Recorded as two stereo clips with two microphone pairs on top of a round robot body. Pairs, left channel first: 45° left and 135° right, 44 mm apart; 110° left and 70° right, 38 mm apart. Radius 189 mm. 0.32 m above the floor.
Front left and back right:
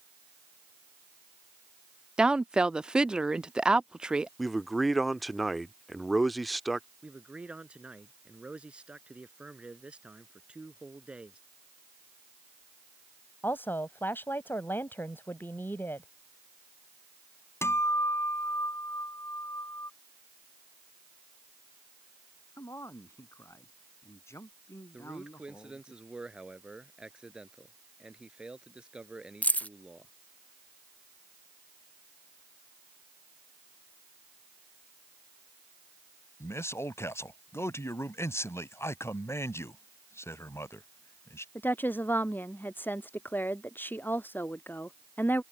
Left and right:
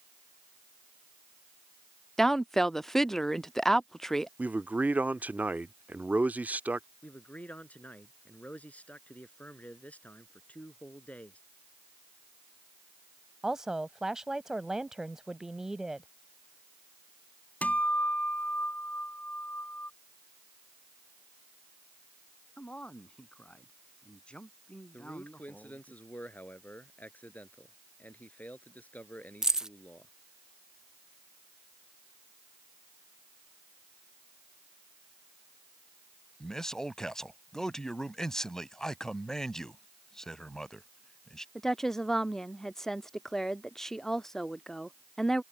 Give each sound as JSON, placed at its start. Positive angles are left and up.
{"t": 2.2, "sound": "a woman speaking", "azimuth_deg": -170}
{"t": 4.4, "sound": "a man speaking", "azimuth_deg": -50}
{"t": 7.0, "sound": "a man speaking", "azimuth_deg": 160}
{"t": 13.4, "sound": "a woman speaking", "azimuth_deg": 5}
{"t": 17.6, "sound": "a guitar", "azimuth_deg": 60}
{"t": 22.6, "sound": "a man speaking", "azimuth_deg": 50}
{"t": 24.9, "sound": "a man speaking", "azimuth_deg": 155}
{"t": 29.4, "sound": "keys jangling", "azimuth_deg": -5}
{"t": 36.4, "sound": "a man speaking", "azimuth_deg": 35}
{"t": 41.5, "sound": "a woman speaking", "azimuth_deg": 35}